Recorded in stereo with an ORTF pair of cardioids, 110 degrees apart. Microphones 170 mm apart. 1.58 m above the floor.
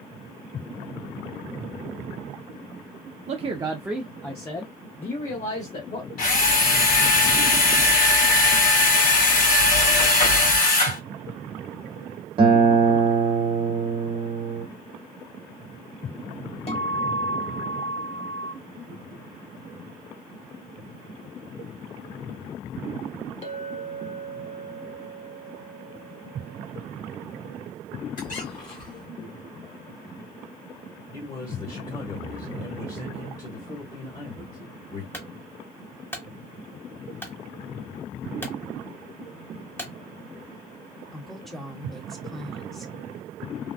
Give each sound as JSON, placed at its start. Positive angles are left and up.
{"t": 3.3, "sound": "a man speaking", "azimuth_deg": -40, "distance_m": 0.6}
{"t": 6.2, "sound": "a drill", "azimuth_deg": 60, "distance_m": 2.5}
{"t": 12.4, "sound": "a guitar", "azimuth_deg": -35, "distance_m": 1.3}
{"t": 16.7, "sound": "a guitar", "azimuth_deg": 35, "distance_m": 1.4}
{"t": 23.4, "sound": "a clink", "azimuth_deg": 45, "distance_m": 1.5}
{"t": 28.2, "sound": "a squeak", "azimuth_deg": 55, "distance_m": 1.7}
{"t": 31.1, "sound": "a man speaking", "azimuth_deg": 35, "distance_m": 1.3}
{"t": 35.1, "sound": "a clunk", "azimuth_deg": 15, "distance_m": 1.3}
{"t": 41.1, "sound": "a woman speaking", "azimuth_deg": 0, "distance_m": 1.2}